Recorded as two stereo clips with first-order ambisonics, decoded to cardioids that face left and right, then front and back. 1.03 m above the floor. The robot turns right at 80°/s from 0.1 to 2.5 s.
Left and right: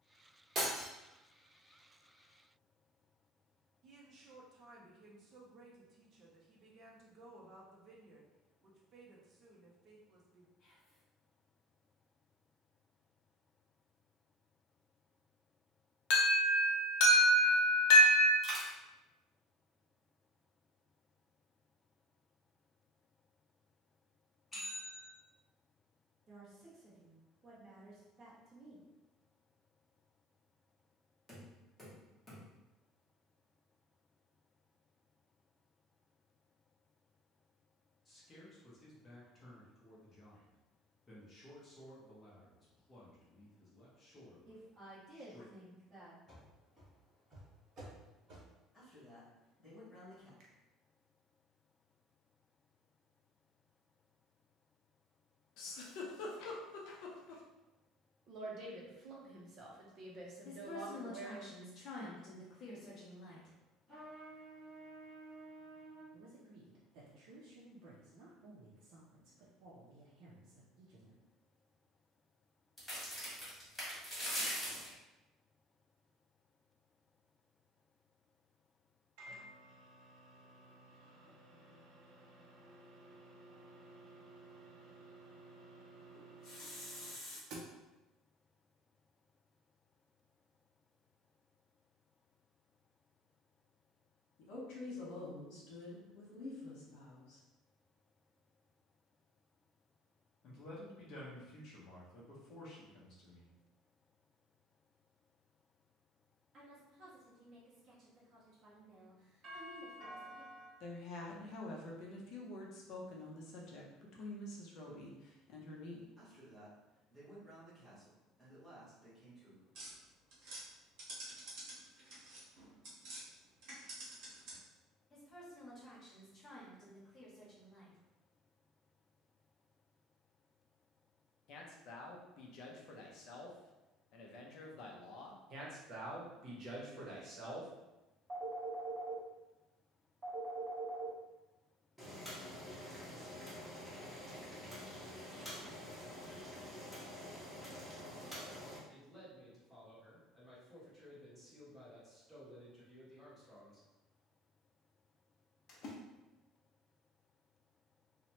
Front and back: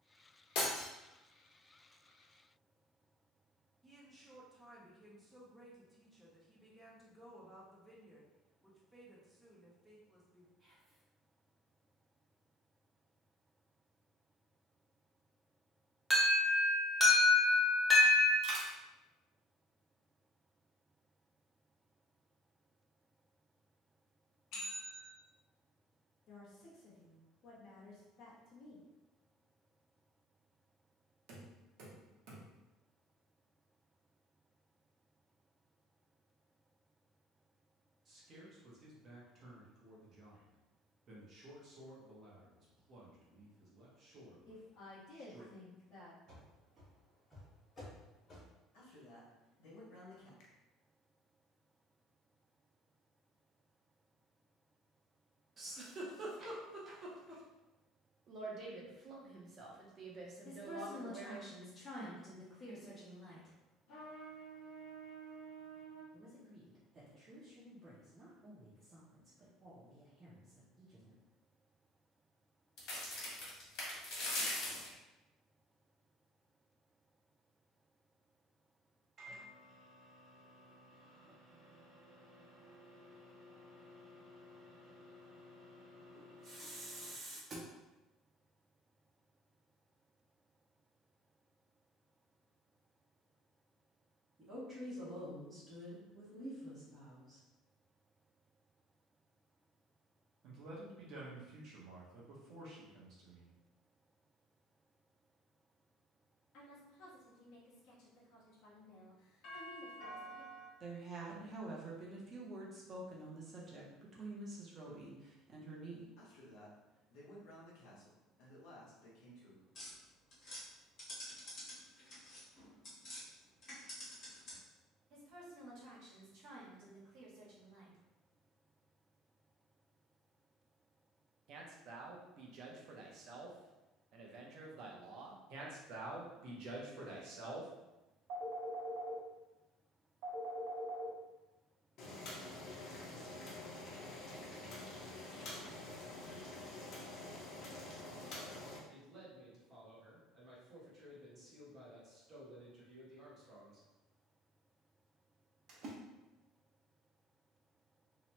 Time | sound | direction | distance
0.6 | breaking glass | 20° right | 1.1 m
3.8 | a woman speaking | 100° right | 0.5 m
10.6 | whispering | 130° left | 0.8 m
16.1 | an alarm | 90° left | 0.7 m
18.4 | a dropped coin | 170° right | 1.0 m
24.5 | a bell | 15° left | 0.6 m
26.3 | a woman speaking | 30° right | 0.9 m
31.3 | knocking | 175° left | 0.9 m
38.0 | a man speaking | 150° left | 0.8 m
44.5 | a woman speaking | 25° right | 1.0 m
46.3 | running footsteps | 165° left | 1.3 m
48.7 | a man speaking | 5° right | 1.4 m
50.4 | a finger snap | 40° right | 0.5 m
55.6 | a giggle | 110° left | 0.5 m
58.3 | a woman speaking | 130° right | 0.6 m
60.5 | a woman speaking | 70° left | 0.5 m
63.9 | a trumpet | 5° left | 1.4 m
66.1 | a man speaking | 115° right | 0.5 m
72.8 | a crack | 10° left | 1.2 m
79.2 | a microwave | 115° right | 0.8 m
86.1 | a running tap | 120° left | 1.1 m
87.5 | a thud | 120° right | 0.5 m
94.4 | a woman speaking | 110° left | 1.1 m
100.4 | a man speaking | 140° left | 0.8 m
106.5 | a woman speaking | 30° right | 0.9 m
109.4 | a doorbell | 30° right | 1.3 m
110.8 | a woman speaking | 120° left | 0.6 m
116.2 | a man speaking | straight ahead | 1.0 m
119.8 | tapping | 65° right | 1.4 m
125.1 | a woman speaking | 155° left | 1.1 m
131.5 | a man speaking | 135° left | 0.5 m
135.5 | a man speaking | 145° right | 0.8 m
138.3 | a phone ringing | 165° right | 1.0 m
142.0 | boiling | 5° right | 0.6 m
148.9 | a man speaking | 170° left | 0.8 m
155.7 | a splash | 140° left | 0.6 m